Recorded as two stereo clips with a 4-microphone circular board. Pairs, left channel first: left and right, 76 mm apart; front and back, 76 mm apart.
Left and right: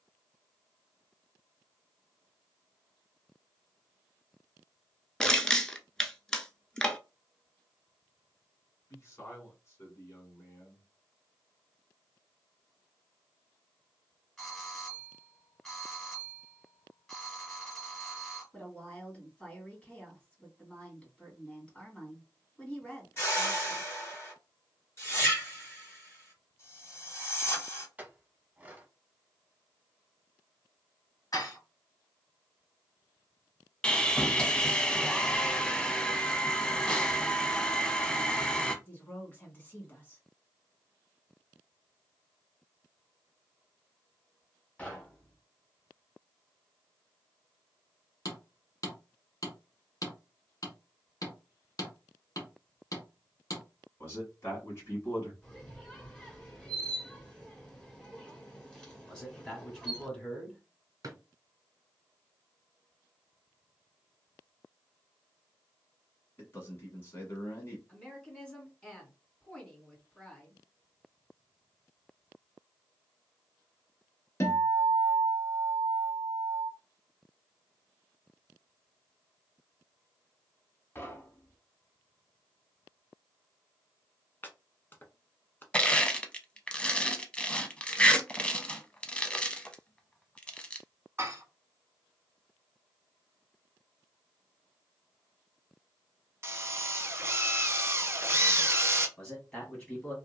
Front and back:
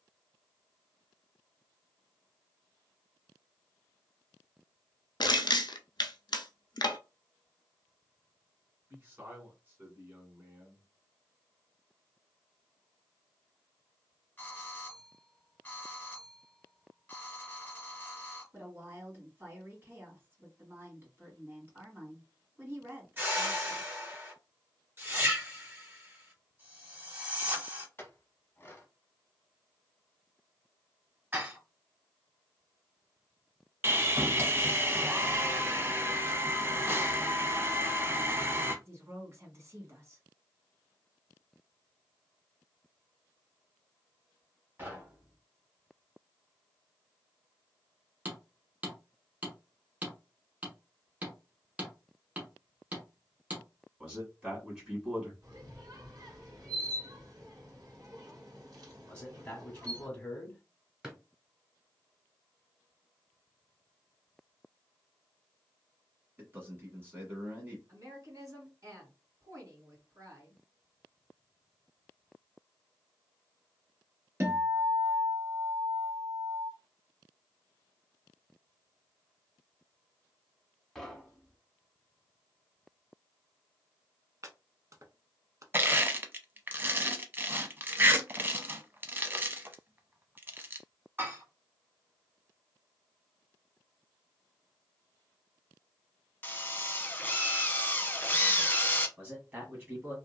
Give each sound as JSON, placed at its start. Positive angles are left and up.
{"t": 5.2, "sound": "crushing", "azimuth_deg": 10, "distance_m": 0.5}
{"t": 8.9, "sound": "a man speaking", "azimuth_deg": 125, "distance_m": 1.6}
{"t": 14.4, "sound": "a doorbell", "azimuth_deg": 20, "distance_m": 2.0}
{"t": 18.5, "sound": "a woman speaking", "azimuth_deg": 150, "distance_m": 1.7}
{"t": 23.2, "sound": "a whoosh", "azimuth_deg": 130, "distance_m": 1.9}
{"t": 28.0, "sound": "a clink", "azimuth_deg": -35, "distance_m": 0.9}
{"t": 31.3, "sound": "dishes clattering", "azimuth_deg": 120, "distance_m": 1.8}
{"t": 33.8, "sound": "sawing", "azimuth_deg": 155, "distance_m": 0.6}
{"t": 38.9, "sound": "a woman speaking", "azimuth_deg": 140, "distance_m": 1.6}
{"t": 44.8, "sound": "knocking", "azimuth_deg": 145, "distance_m": 1.3}
{"t": 48.2, "sound": "hammering", "azimuth_deg": 115, "distance_m": 1.0}
{"t": 54.0, "sound": "a man speaking", "azimuth_deg": 115, "distance_m": 1.7}
{"t": 55.4, "sound": "a squeak", "azimuth_deg": 170, "distance_m": 1.8}
{"t": 59.1, "sound": "a man speaking", "azimuth_deg": 30, "distance_m": 1.2}
{"t": 61.0, "sound": "a drawer", "azimuth_deg": -100, "distance_m": 1.3}
{"t": 66.4, "sound": "a man speaking", "azimuth_deg": 135, "distance_m": 1.3}
{"t": 67.9, "sound": "a woman speaking", "azimuth_deg": 160, "distance_m": 2.0}
{"t": 74.4, "sound": "a guitar", "azimuth_deg": 130, "distance_m": 1.2}
{"t": 81.0, "sound": "knocking", "azimuth_deg": 80, "distance_m": 0.7}
{"t": 84.4, "sound": "chopping", "azimuth_deg": 150, "distance_m": 0.7}
{"t": 85.7, "sound": "crushing", "azimuth_deg": 150, "distance_m": 0.5}
{"t": 91.2, "sound": "dishes clattering", "azimuth_deg": -130, "distance_m": 0.9}
{"t": 96.4, "sound": "a drill", "azimuth_deg": -50, "distance_m": 0.5}
{"t": 99.2, "sound": "a man speaking", "azimuth_deg": 150, "distance_m": 1.2}